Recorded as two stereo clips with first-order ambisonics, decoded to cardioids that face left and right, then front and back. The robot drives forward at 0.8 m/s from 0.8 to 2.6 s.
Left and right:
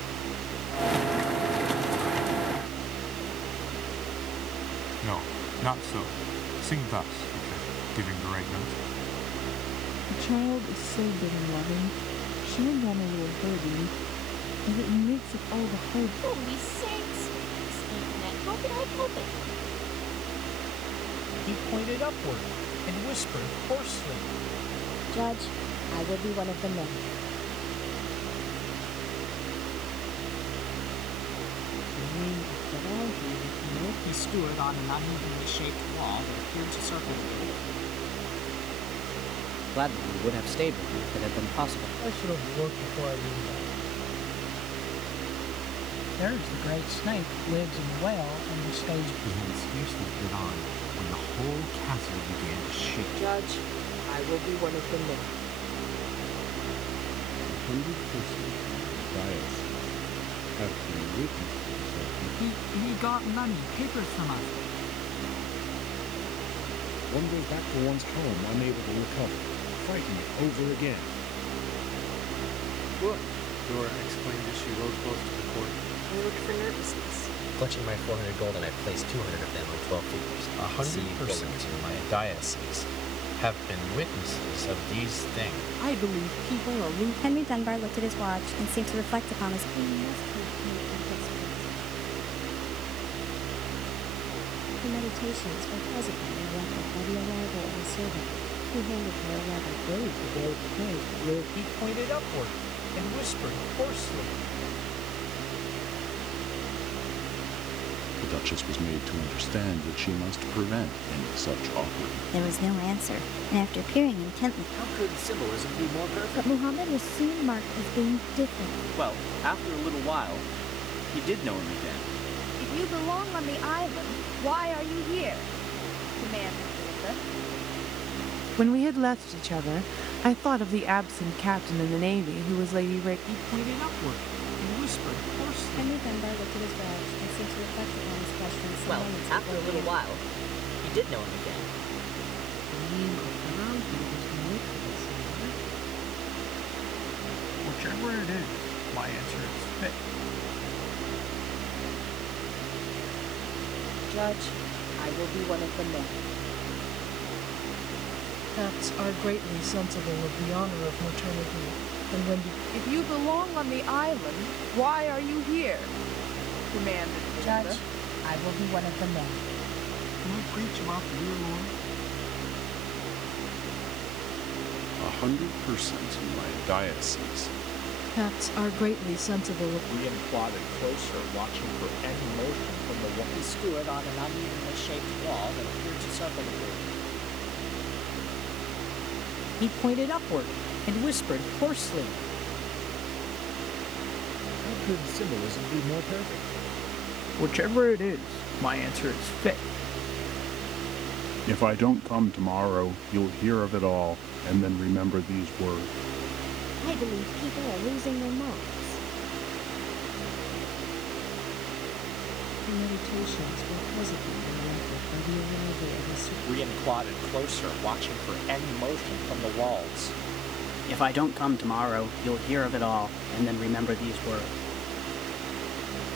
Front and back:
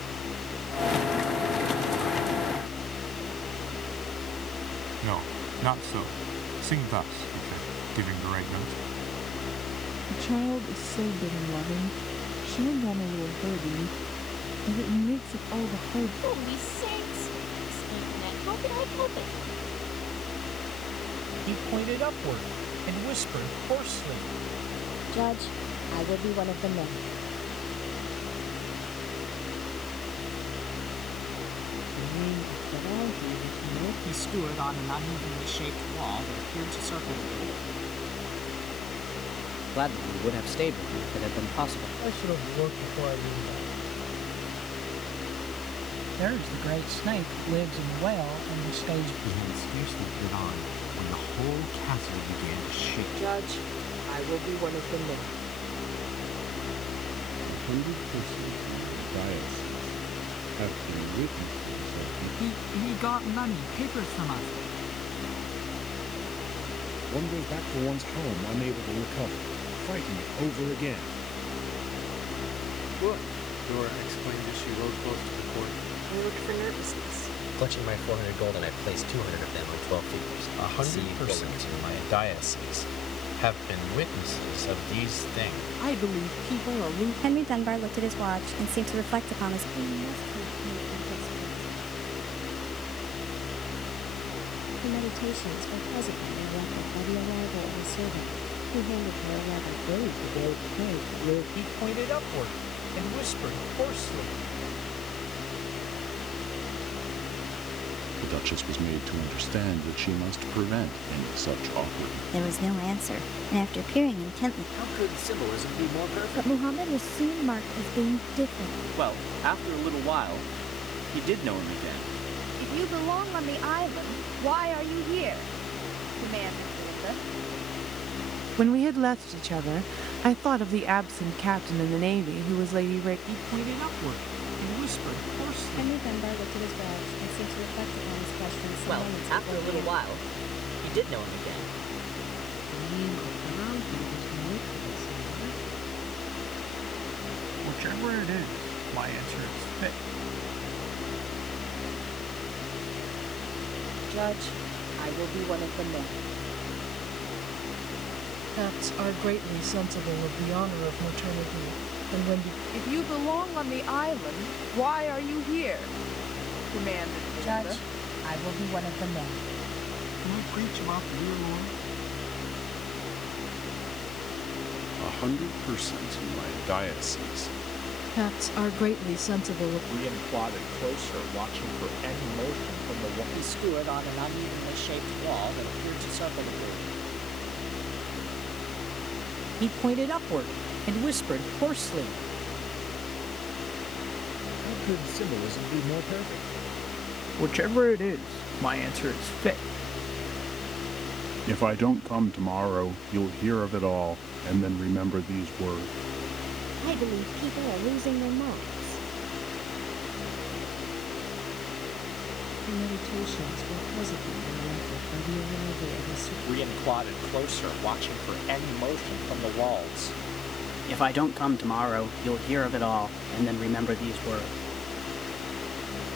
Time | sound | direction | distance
5.0 | a man speaking | 165° right | ?
10.1 | a woman speaking | 75° left | ?
16.2 | a woman speaking | 20° right | ?
21.5 | a man speaking | 150° left | ?
25.1 | a woman speaking | 10° left | ?
31.9 | a woman speaking | 15° left | ?
34.0 | a man speaking | 90° left | ?
39.8 | a man speaking | 35° right | ?
42.0 | a man speaking | 5° right | ?
46.2 | a man speaking | 140° left | ?
49.2 | a man speaking | 15° right | ?
53.2 | a woman speaking | 120° right | ?
57.5 | a man speaking | 155° right | ?
62.4 | a man speaking | 50° left | ?
67.1 | a man speaking | 80° left | ?
73.0 | a man speaking | 15° right | ?
76.1 | a woman speaking | 140° right | ?
77.6 | a man speaking | 15° left | ?
80.6 | a man speaking | 5° left | ?
85.8 | a woman speaking | 25° right | ?
87.2 | a woman speaking | 175° right | ?
89.8 | a woman speaking | 100° right | ?
94.8 | a woman speaking | 15° right | ?
99.9 | a man speaking | 15° left | ?
101.5 | a man speaking | 35° left | ?
108.2 | a man speaking | 150° right | ?
112.3 | a woman speaking | 75° left | ?
114.8 | a man speaking | 20° right | ?
116.4 | a woman speaking | 95° left | ?
119.0 | a man speaking | 175° right | ?
122.6 | a woman speaking | 165° right | ?
128.6 | a woman speaking | 145° right | ?
133.3 | a man speaking | 135° right | ?
135.8 | a woman speaking | 35° left | ?
138.9 | a man speaking | 140° right | ?
142.7 | a woman speaking | 50° right | ?
147.6 | a man speaking | 155° left | ?
154.1 | a woman speaking | 135° right | ?
158.6 | a woman speaking | 150° right | ?
162.7 | a woman speaking | 60° right | ?
167.4 | a woman speaking | 90° right | ?
170.2 | a man speaking | straight ahead | ?
175.0 | a man speaking | 70° right | ?
178.2 | a woman speaking | 25° left | ?
179.9 | a man speaking | 100° left | ?
183.3 | a man speaking | 165° left | ?
189.6 | a man speaking | 120° left | ?
194.6 | a man speaking | 35° right | ?
197.4 | a man speaking | 50° left | ?
201.5 | a man speaking | 110° right | ?
206.8 | a woman speaking | 165° right | ?
212.7 | a woman speaking | 70° left | ?
216.5 | a man speaking | 25° right | ?
220.9 | a man speaking | 45° left | ?